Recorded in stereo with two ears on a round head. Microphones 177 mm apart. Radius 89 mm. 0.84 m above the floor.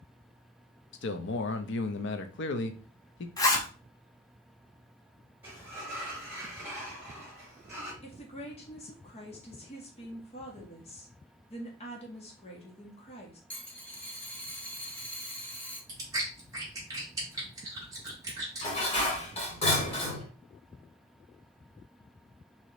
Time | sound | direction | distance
0.9 | a man speaking | 60° left (ahead or behind) | 0.7 m
3.4 | a zipper | 20° left (ahead or behind) | 0.9 m
5.4 | a sliding door | 5° right (ahead or behind) | 3 m
8.0 | a woman speaking | 30° left (ahead or behind) | 1.5 m
13.5 | a dropped coin | 5° left (ahead or behind) | 1.8 m
15.9 | chewing | 20° right (ahead or behind) | 2.5 m
18.6 | dishes clattering | 30° left (ahead or behind) | 1.8 m